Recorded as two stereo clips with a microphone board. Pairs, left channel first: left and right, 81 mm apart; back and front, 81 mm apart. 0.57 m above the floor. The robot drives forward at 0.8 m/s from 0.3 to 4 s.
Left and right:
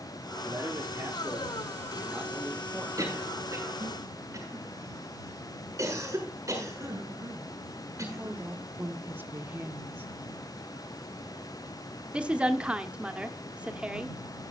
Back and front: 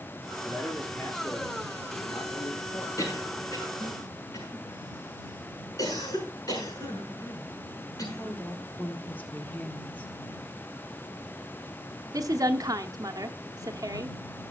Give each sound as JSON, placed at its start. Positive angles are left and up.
{"t": 0.5, "sound": "a man speaking", "azimuth_deg": -90, "distance_m": 1.6}
{"t": 3.0, "sound": "a cough", "azimuth_deg": -130, "distance_m": 6.0}
{"t": 8.0, "sound": "a woman speaking", "azimuth_deg": -130, "distance_m": 1.4}
{"t": 12.1, "sound": "a woman speaking", "azimuth_deg": -15, "distance_m": 0.9}